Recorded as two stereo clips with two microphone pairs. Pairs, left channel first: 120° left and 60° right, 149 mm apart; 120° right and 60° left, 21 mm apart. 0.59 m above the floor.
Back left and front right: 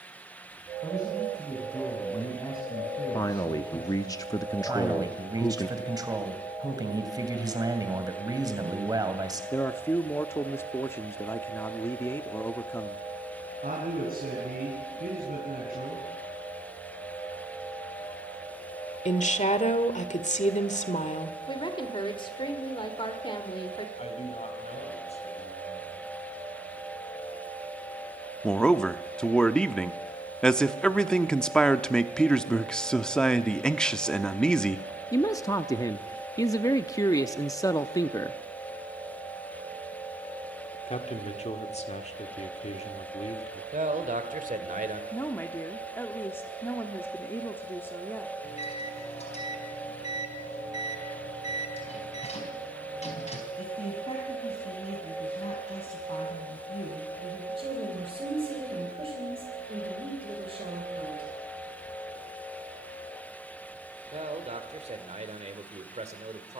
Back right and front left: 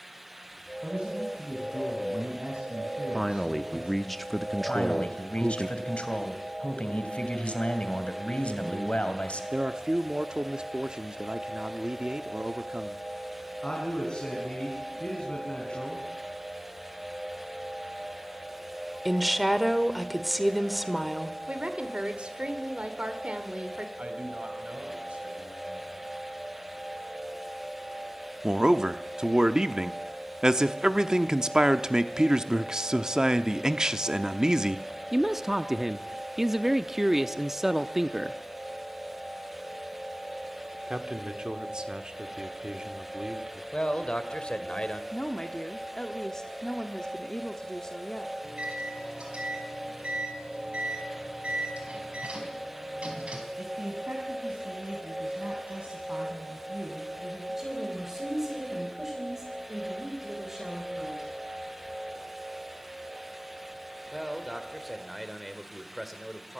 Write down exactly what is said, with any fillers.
Finally, he reached for the control. Finally, he reached hoping. for the control, hoping he'd figured his landing orbit reasonably well by... There are few mortal misfortunes that I cannot alleviate or overcome. I knew it, said he. It is but natural. In shadow, I could see them smile. We reckon her extremely like our family. For... I do not know. Moreover, toward evening, as if everything conspired to make Petersburg society anxious and uneasy. You must talk to him. He is a very curious and subtle thinker. Captain Mitchell had snatched at the occasion of leave. Well, Doctor said night on. No, my dear. At least, no one has been able to do so yet. If the effect of his behavior does not pacify him with you, then the children will soon see him in cushions in the neat little show of blood. Well, Doctor said night unable to repress a note of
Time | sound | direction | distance
0.8 | a man speaking | 55° left | 4 m
3.1 | a man speaking | 155° left | 0.7 m
4.7 | a man speaking | 125° right | 2.5 m
9.5 | a man speaking | 55° left | 0.8 m
13.6 | a man speaking | 70° right | 5 m
19.1 | a woman speaking | 150° left | 1.5 m
21.5 | a woman speaking | 70° left | 2 m
24.0 | a man speaking | 80° left | 4 m
28.4 | a man speaking | 40° left | 0.9 m
35.1 | a man speaking | 105° left | 0.6 m
40.9 | a man speaking | 95° left | 1.6 m
43.7 | a man speaking | 80° right | 1.8 m
45.1 | a woman speaking | 170° right | 1.0 m
48.4 | a microwave | 80° left | 4 m
53.6 | a woman speaking | 70° left | 4 m
57.5 | a woman speaking | 10° right | 3 m
64.1 | a man speaking | 25° right | 2.5 m